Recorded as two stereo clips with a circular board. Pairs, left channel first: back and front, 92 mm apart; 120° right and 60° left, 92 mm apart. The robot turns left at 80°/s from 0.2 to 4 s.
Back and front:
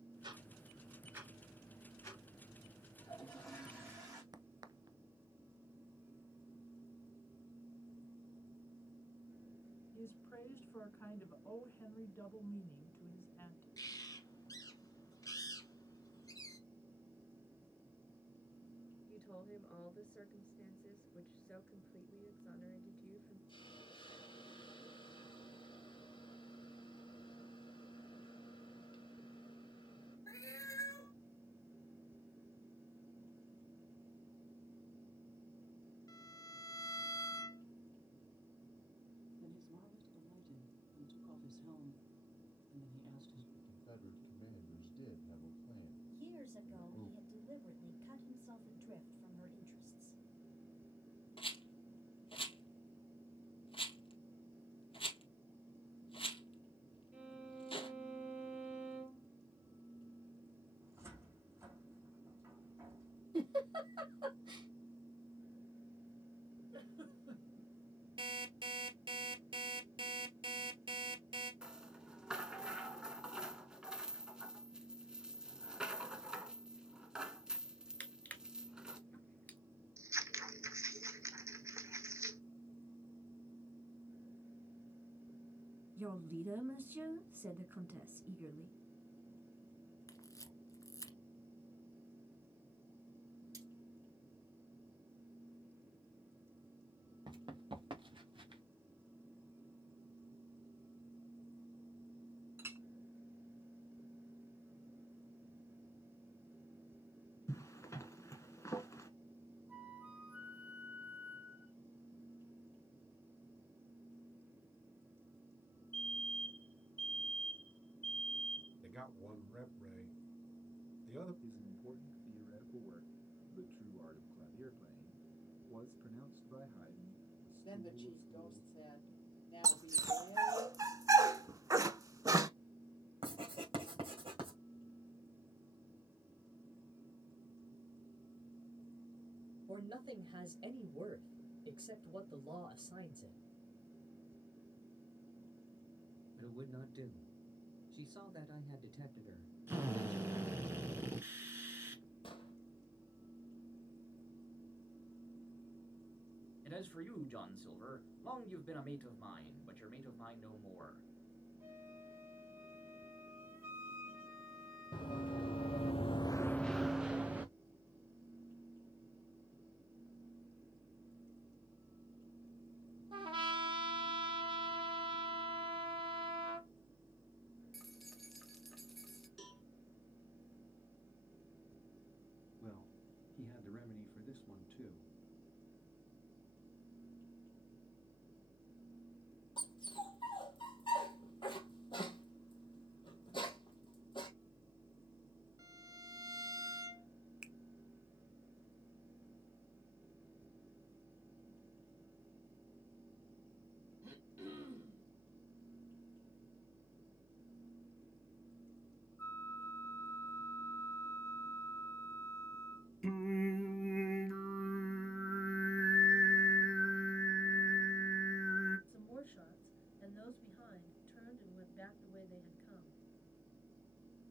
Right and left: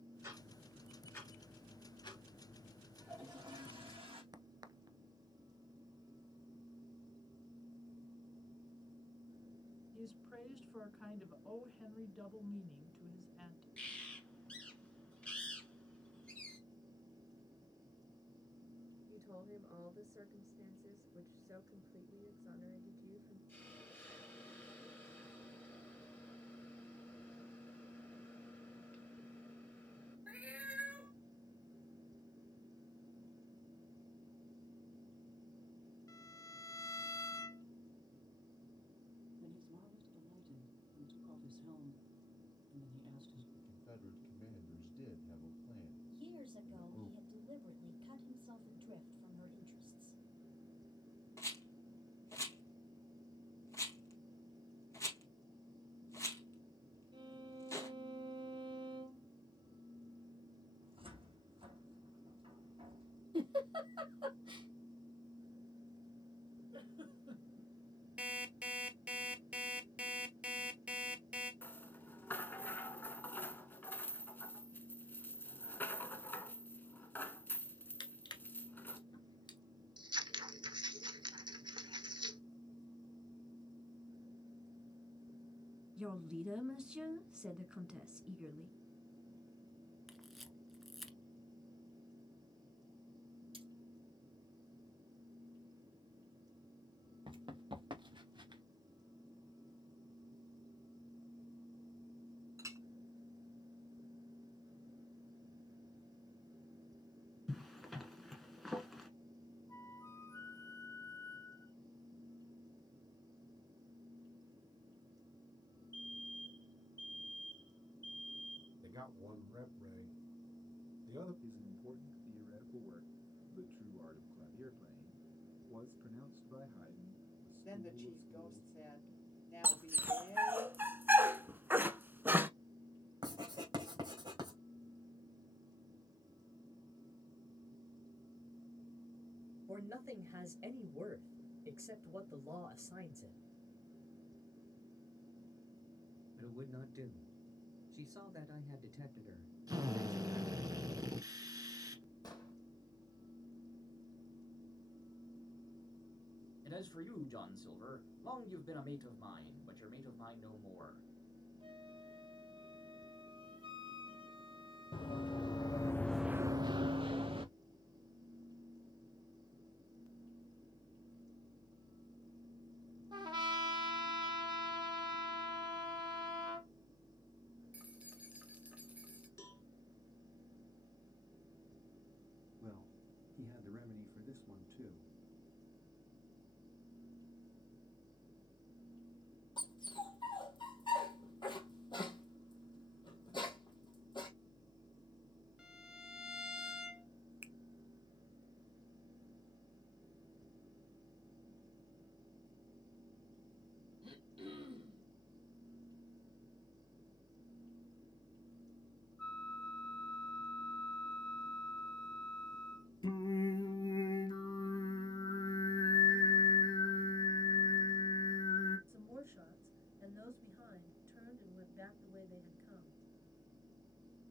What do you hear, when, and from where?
0.2 s ticking: 10° left, 2.5 m; by 2.2 s 145° right, 2.5 m
3.0 s a toilet flushing: 130° left, 3.5 m; by 4.2 s 50° left, 3.5 m
4.3 s a crack: 30° left, 0.5 m
9.9 s a woman speaking: 145° left, 1.3 m
13.8 s a bird: 170° left, 1.7 m
19.1 s a woman speaking: 105° left, 2.0 m
23.5 s a hiss: 170° left, 1.8 m
30.3 s a cat meowing: 130° left, 0.6 m
36.1 s a violin: 155° right, 0.5 m
39.4 s a woman speaking: 40° left, 3.5 m
43.5 s a man speaking: 165° right, 2.5 m
46.1 s a woman speaking: 50° left, 4 m
51.4 s a rattle: 175° right, 1.9 m
57.1 s a violin: 65° left, 2.5 m
60.8 s a cupboard door: 60° left, 3.5 m
63.3 s a giggle: 35° left, 3 m
66.7 s a giggle: 35° left, 2.5 m
68.2 s an alarm clock: 15° right, 1.3 m
71.6 s a rattle: 75° right, 1.0 m
78.0 s crushing: 110° right, 1.1 m
80.0 s scissors: 55° left, 0.7 m
86.0 s a woman speaking: 5° right, 1.1 m
90.1 s a camera shutter: 150° left, 1.1 m
93.5 s cutlery clinking: 55° left, 3 m
97.3 s running footsteps: 35° left, 1.9 m; by 98.6 s 25° left, 3 m
102.6 s a clink: 45° left, 0.8 m
107.5 s a zipper: 155° left, 1.4 m
109.7 s a flute: 75° right, 0.9 m
115.9 s a fire alarm: 35° left, 3.5 m
118.8 s a man speaking: 85° left, 2.5 m
121.4 s a man speaking: 35° left, 1.3 m
127.6 s a woman speaking: 175° left, 3 m
129.6 s a dog barking: 10° left, 0.5 m
133.2 s writing: 20° left, 3 m
139.7 s a man speaking: 10° left, 2.5 m
146.4 s a man speaking: 20° left, 2 m
149.7 s a drill: 50° left, 1.7 m
152.2 s an explosion: 165° right, 2.5 m
156.7 s a man speaking: 115° right, 2 m
161.6 s a flute: 60° left, 4 m
164.9 s running footsteps: 145° right, 1.5 m; by 167.4 s 75° left, 1.4 m
173.1 s a trumpet: 25° left, 1.7 m
177.7 s keys jangling: 95° left, 1.0 m
179.4 s a cowbell: 95° right, 1.4 m
182.6 s a man speaking: 105° left, 1.7 m
189.6 s a dog barking: 150° right, 1.6 m
195.6 s a violin: 15° right, 1.1 m
197.4 s a finger snap: 65° left, 0.8 m
204.0 s throat clearing: 65° left, 3.5 m
209.2 s a flute: straight behind, 0.5 m
213.0 s singing: 95° right, 1.1 m
218.9 s a woman speaking: 110° left, 2 m